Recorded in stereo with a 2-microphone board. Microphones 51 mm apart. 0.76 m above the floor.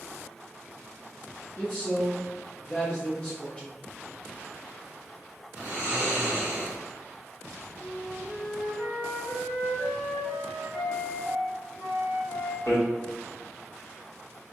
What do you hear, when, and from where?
1.6 s a man speaking: 15° left (ahead or behind), 0.7 m
5.5 s snoring: 25° right (ahead or behind), 1.4 m
7.8 s a flute: 35° left (ahead or behind), 1.2 m
12.7 s hammering: 70° left (ahead or behind), 1.7 m